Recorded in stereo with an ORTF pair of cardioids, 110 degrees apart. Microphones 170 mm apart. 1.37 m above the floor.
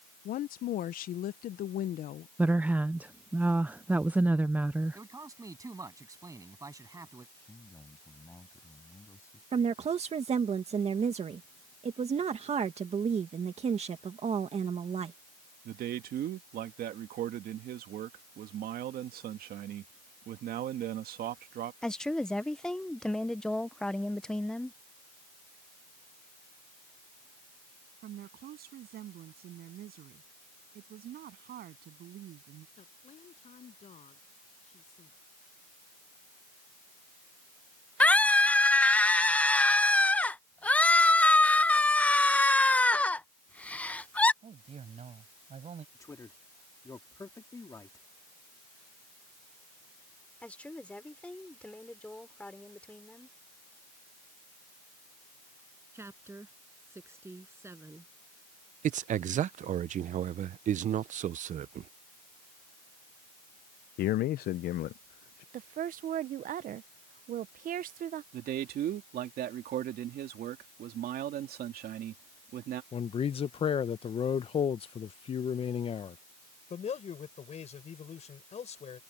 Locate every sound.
0.2 s a woman speaking: 60° left
2.4 s a woman speaking: 10° right
5.0 s a man speaking: 20° right
7.4 s a man speaking: 15° left
9.5 s a woman speaking: 40° right
15.7 s a man speaking: 65° right
21.8 s a woman speaking: 5° left
28.0 s a woman speaking: 65° right
32.8 s a woman speaking: 40° left
38.0 s a scream: 10° left
44.4 s a man speaking: 40° right
46.0 s a man speaking: 20° left
50.4 s a woman speaking: 10° left
55.9 s a woman speaking: 15° right
58.8 s a man speaking: 45° right
64.0 s a man speaking: 65° left
65.5 s a woman speaking: 55° right
68.3 s a man speaking: 65° right
72.9 s a man speaking: 35° left
76.7 s a man speaking: 40° left